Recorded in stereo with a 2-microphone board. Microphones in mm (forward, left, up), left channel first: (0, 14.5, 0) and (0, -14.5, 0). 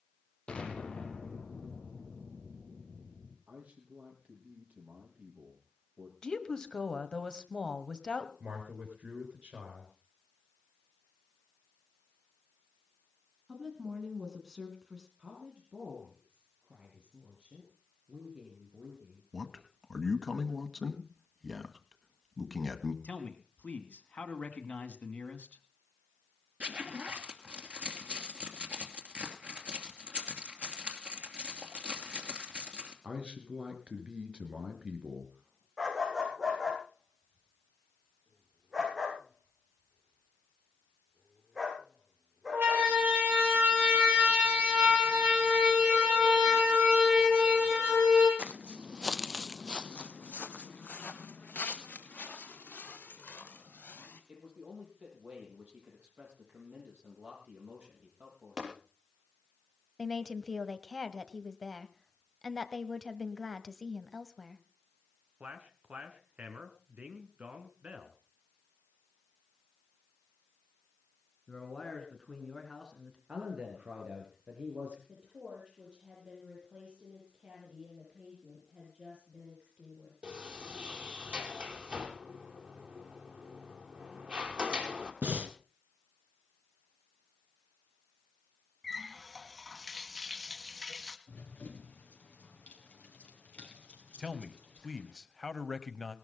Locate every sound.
0.5 s an explosion: 40° left (ahead or behind), 3.5 m
3.5 s a man speaking: 75° right (ahead or behind), 6.5 m
6.2 s a woman speaking: 30° left (ahead or behind), 1.6 m
8.4 s a man speaking: 50° right (ahead or behind), 4.5 m
13.5 s a woman speaking: 20° right (ahead or behind), 3 m
15.2 s a woman speaking: 40° right (ahead or behind), 4.5 m
19.3 s a man speaking: centre (ahead or behind), 1.5 m
23.0 s a man speaking: 55° left (ahead or behind), 2 m
26.6 s a zipper: 45° right (ahead or behind), 2.5 m
33.0 s a man speaking: 35° right (ahead or behind), 4 m
35.8 s a dog barking: 20° right (ahead or behind), 7.5 m
42.5 s a siren: 65° right (ahead or behind), 7 m; by 48.3 s 30° right (ahead or behind), 8.5 m
48.4 s footsteps: 55° right (ahead or behind), 0.9 m; by 54.2 s 80° left, 3.5 m
54.3 s a man speaking: 50° right (ahead or behind), 10 m
58.6 s tapping: 20° right (ahead or behind), 6 m
60.0 s a woman speaking: 15° left (ahead or behind), 1.2 m
65.4 s a man speaking: 60° right (ahead or behind), 2.5 m
71.5 s a man speaking: 25° left (ahead or behind), 3 m
73.3 s a man speaking: 50° right (ahead or behind), 4 m
75.1 s a woman speaking: 35° right (ahead or behind), 7 m
80.2 s a sliding door: 45° right (ahead or behind), 3 m
85.2 s breathing: 70° right (ahead or behind), 2 m
88.8 s a running tap: 5° right (ahead or behind), 1.5 m
91.3 s running footsteps: 55° left (ahead or behind), 4 m; by 95.2 s 45° left (ahead or behind), 6 m
94.2 s a man speaking: 10° left (ahead or behind), 1.1 m